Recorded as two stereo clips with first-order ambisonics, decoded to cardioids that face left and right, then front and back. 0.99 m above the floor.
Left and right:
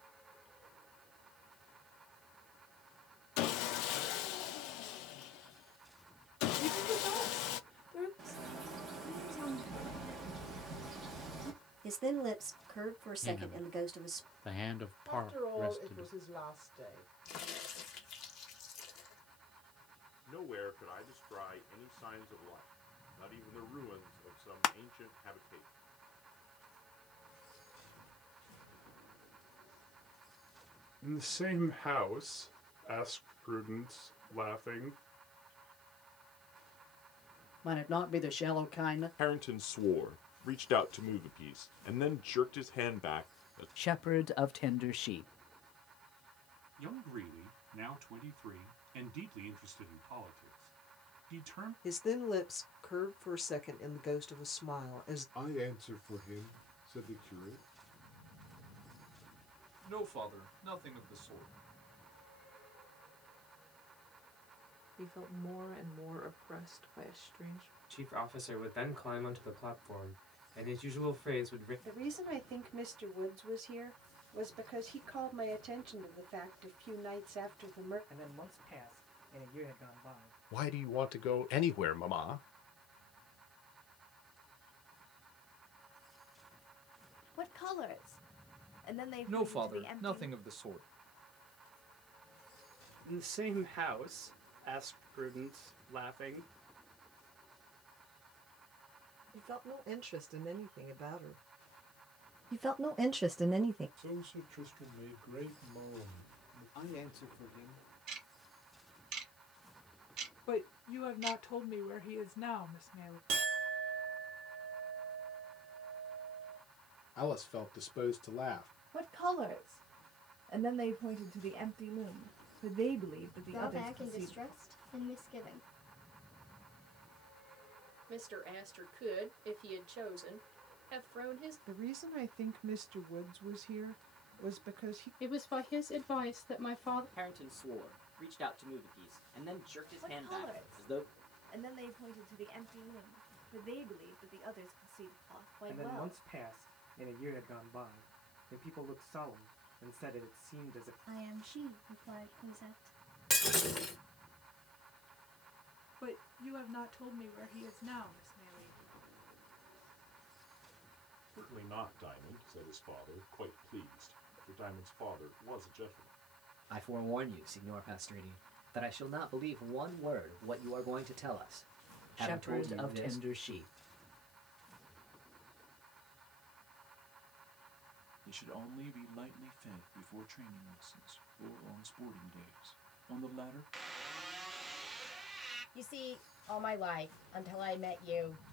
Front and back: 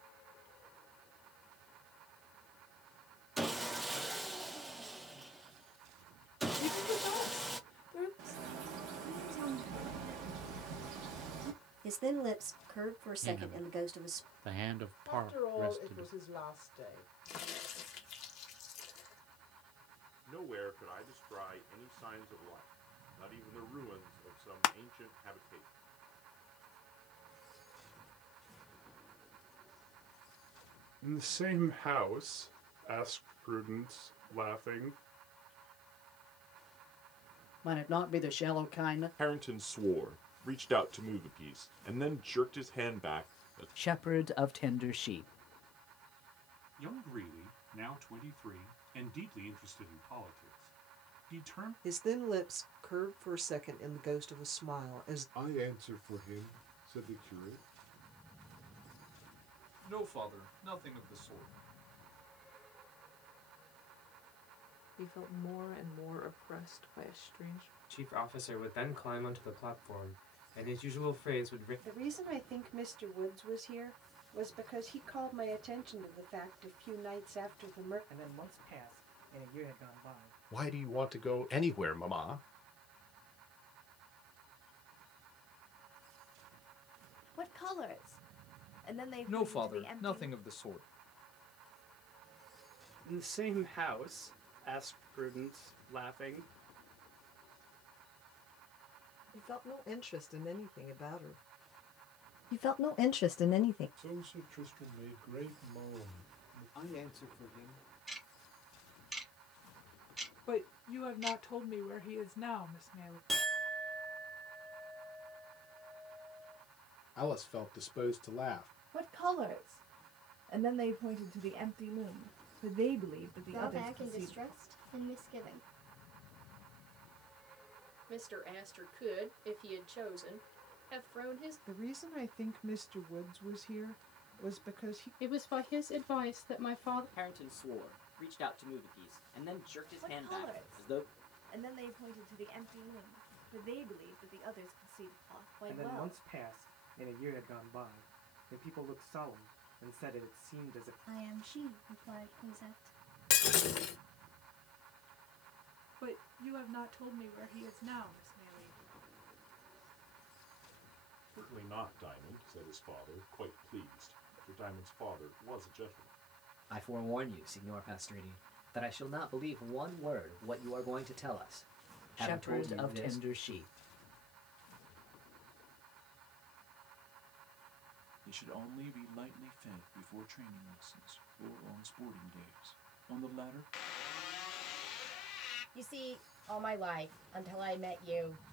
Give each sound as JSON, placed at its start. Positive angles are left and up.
{"t": 3.4, "sound": "sawing", "azimuth_deg": 100, "distance_m": 0.5}
{"t": 6.6, "sound": "a woman speaking", "azimuth_deg": 35, "distance_m": 1.0}
{"t": 8.2, "sound": "a bird", "azimuth_deg": -155, "distance_m": 1.2}
{"t": 11.8, "sound": "a woman speaking", "azimuth_deg": -145, "distance_m": 1.7}
{"t": 13.2, "sound": "a man speaking", "azimuth_deg": 170, "distance_m": 0.7}
{"t": 15.1, "sound": "a woman speaking", "azimuth_deg": -10, "distance_m": 1.7}
{"t": 17.2, "sound": "a crack", "azimuth_deg": 40, "distance_m": 1.2}
{"t": 20.3, "sound": "a man speaking", "azimuth_deg": 140, "distance_m": 1.0}
{"t": 24.6, "sound": "crushing", "azimuth_deg": 35, "distance_m": 0.5}
{"t": 31.0, "sound": "a man speaking", "azimuth_deg": 180, "distance_m": 1.1}
{"t": 37.6, "sound": "a man speaking", "azimuth_deg": 35, "distance_m": 1.1}
{"t": 39.2, "sound": "a man speaking", "azimuth_deg": 100, "distance_m": 0.7}
{"t": 43.8, "sound": "a man speaking", "azimuth_deg": 55, "distance_m": 0.5}
{"t": 46.8, "sound": "a man speaking", "azimuth_deg": -120, "distance_m": 2.0}
{"t": 51.8, "sound": "a woman speaking", "azimuth_deg": 150, "distance_m": 0.9}
{"t": 55.4, "sound": "a man speaking", "azimuth_deg": 180, "distance_m": 1.0}
{"t": 59.9, "sound": "a man speaking", "azimuth_deg": -135, "distance_m": 2.0}
{"t": 65.0, "sound": "a woman speaking", "azimuth_deg": -10, "distance_m": 1.4}
{"t": 67.9, "sound": "a man speaking", "azimuth_deg": 0, "distance_m": 1.7}
{"t": 71.8, "sound": "a woman speaking", "azimuth_deg": -130, "distance_m": 2.0}
{"t": 78.1, "sound": "a man speaking", "azimuth_deg": 175, "distance_m": 1.5}
{"t": 80.5, "sound": "a man speaking", "azimuth_deg": 80, "distance_m": 0.9}
{"t": 87.4, "sound": "a woman speaking", "azimuth_deg": 60, "distance_m": 0.8}
{"t": 89.3, "sound": "a man speaking", "azimuth_deg": -45, "distance_m": 0.7}
{"t": 93.0, "sound": "a man speaking", "azimuth_deg": -115, "distance_m": 1.5}
{"t": 99.3, "sound": "a woman speaking", "azimuth_deg": -60, "distance_m": 1.1}
{"t": 102.5, "sound": "a woman speaking", "azimuth_deg": -15, "distance_m": 0.6}
{"t": 104.0, "sound": "a man speaking", "azimuth_deg": -130, "distance_m": 2.0}
{"t": 106.8, "sound": "a man speaking", "azimuth_deg": 65, "distance_m": 1.2}
{"t": 108.1, "sound": "ticking", "azimuth_deg": -105, "distance_m": 1.1}
{"t": 110.5, "sound": "a woman speaking", "azimuth_deg": 60, "distance_m": 1.0}
{"t": 113.3, "sound": "a clink", "azimuth_deg": -105, "distance_m": 1.0}
{"t": 117.2, "sound": "a man speaking", "azimuth_deg": 55, "distance_m": 1.1}
{"t": 118.9, "sound": "a woman speaking", "azimuth_deg": -140, "distance_m": 1.1}
{"t": 123.5, "sound": "a woman speaking", "azimuth_deg": 160, "distance_m": 1.2}
{"t": 128.1, "sound": "a woman speaking", "azimuth_deg": -125, "distance_m": 1.8}
{"t": 131.7, "sound": "a woman speaking", "azimuth_deg": -105, "distance_m": 0.9}
{"t": 135.2, "sound": "a woman speaking", "azimuth_deg": 20, "distance_m": 1.5}
{"t": 137.2, "sound": "a man speaking", "azimuth_deg": -10, "distance_m": 1.4}
{"t": 140.0, "sound": "a woman speaking", "azimuth_deg": -160, "distance_m": 1.5}
{"t": 145.7, "sound": "a man speaking", "azimuth_deg": -165, "distance_m": 1.3}
{"t": 151.1, "sound": "a woman speaking", "azimuth_deg": -135, "distance_m": 1.7}
{"t": 153.3, "sound": "breaking glass", "azimuth_deg": 5, "distance_m": 1.4}
{"t": 156.0, "sound": "a woman speaking", "azimuth_deg": 175, "distance_m": 1.8}
{"t": 161.4, "sound": "a man speaking", "azimuth_deg": -125, "distance_m": 2.0}
{"t": 166.7, "sound": "a man speaking", "azimuth_deg": -105, "distance_m": 1.0}
{"t": 172.2, "sound": "a man speaking", "azimuth_deg": -5, "distance_m": 1.6}
{"t": 178.2, "sound": "a man speaking", "azimuth_deg": -155, "distance_m": 1.2}
{"t": 183.7, "sound": "a squeak", "azimuth_deg": -20, "distance_m": 0.5}
{"t": 185.8, "sound": "a woman speaking", "azimuth_deg": 110, "distance_m": 1.0}